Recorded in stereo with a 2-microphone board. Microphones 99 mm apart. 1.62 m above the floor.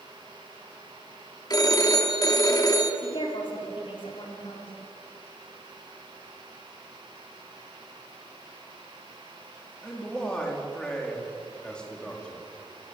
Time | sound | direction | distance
1.5 | a phone ringing | 40° left (ahead or behind) | 2.0 m
3.0 | a woman speaking | 60° left (ahead or behind) | 5 m
9.8 | a man speaking | 10° left (ahead or behind) | 4.5 m